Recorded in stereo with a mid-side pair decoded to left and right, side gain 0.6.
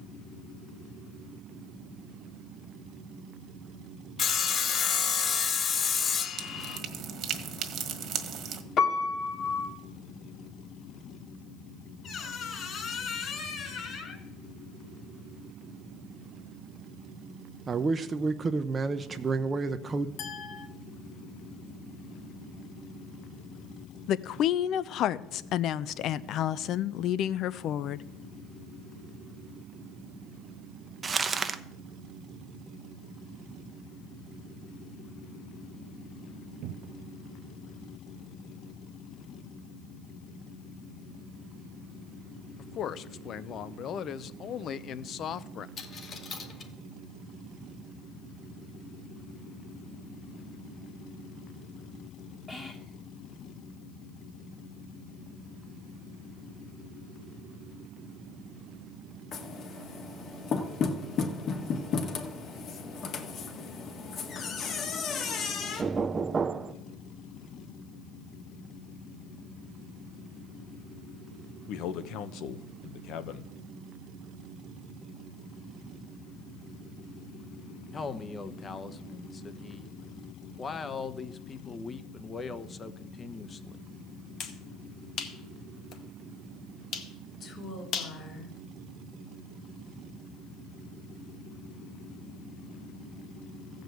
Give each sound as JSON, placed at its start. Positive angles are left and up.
{"t": 4.2, "sound": "sawing", "azimuth_deg": 40, "distance_m": 1.1}
{"t": 6.4, "sound": "dripping", "azimuth_deg": -50, "distance_m": 1.6}
{"t": 8.8, "sound": "a piano", "azimuth_deg": 50, "distance_m": 3.0}
{"t": 12.0, "sound": "a squeak", "azimuth_deg": 40, "distance_m": 3.5}
{"t": 17.7, "sound": "a man speaking", "azimuth_deg": -30, "distance_m": 0.7}
{"t": 20.2, "sound": "a clink", "azimuth_deg": 65, "distance_m": 1.8}
{"t": 24.1, "sound": "a woman speaking", "azimuth_deg": 55, "distance_m": 0.6}
{"t": 31.0, "sound": "crumpling", "azimuth_deg": -30, "distance_m": 0.8}
{"t": 36.6, "sound": "a cupboard door", "azimuth_deg": -65, "distance_m": 0.5}
{"t": 42.6, "sound": "a man speaking", "azimuth_deg": 50, "distance_m": 0.7}
{"t": 45.8, "sound": "a dropped coin", "azimuth_deg": 40, "distance_m": 2.0}
{"t": 52.5, "sound": "whispering", "azimuth_deg": 20, "distance_m": 1.6}
{"t": 59.3, "sound": "knocking", "azimuth_deg": 50, "distance_m": 1.8}
{"t": 65.8, "sound": "knocking", "azimuth_deg": -30, "distance_m": 0.5}
{"t": 71.7, "sound": "a man speaking", "azimuth_deg": 65, "distance_m": 1.1}
{"t": 77.9, "sound": "a man speaking", "azimuth_deg": 25, "distance_m": 1.0}
{"t": 84.4, "sound": "a finger snap", "azimuth_deg": 50, "distance_m": 2.0}
{"t": 87.4, "sound": "a woman speaking", "azimuth_deg": 40, "distance_m": 3.5}